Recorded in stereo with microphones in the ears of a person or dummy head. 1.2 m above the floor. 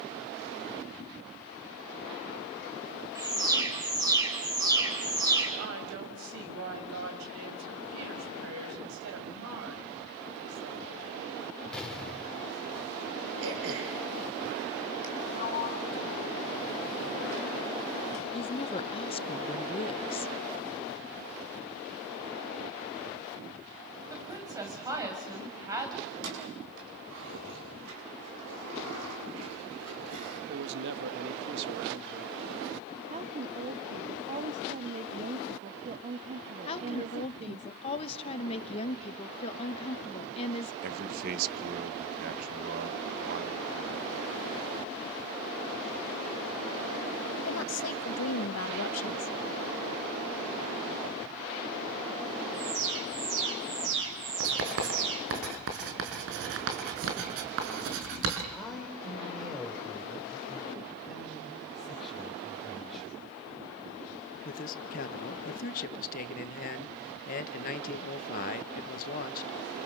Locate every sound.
3.1 s an alarm: 20° right (ahead or behind), 3.5 m
5.6 s a woman speaking: 70° right (ahead or behind), 6.5 m
11.7 s an explosion: 5° left (ahead or behind), 3.5 m
13.4 s throat clearing: 80° right, 5.5 m
15.4 s a sliding door: 45° left (ahead or behind), 2 m
18.3 s a woman speaking: 25° left (ahead or behind), 0.5 m
24.1 s a woman speaking: 20° right (ahead or behind), 6 m
26.1 s keys jangling: 80° right, 8.5 m
30.5 s a man speaking: 70° right (ahead or behind), 1.3 m
33.1 s a woman speaking: 35° right (ahead or behind), 0.7 m
36.7 s a woman speaking: 30° left (ahead or behind), 1.1 m
40.8 s a man speaking: 55° right (ahead or behind), 1.2 m
47.4 s a woman speaking: 75° left (ahead or behind), 1.6 m
52.5 s an alarm: 70° right (ahead or behind), 7 m
54.4 s writing: 75° right (ahead or behind), 4.5 m
58.5 s a man speaking: centre (ahead or behind), 3.5 m
64.5 s a man speaking: 45° left (ahead or behind), 1.4 m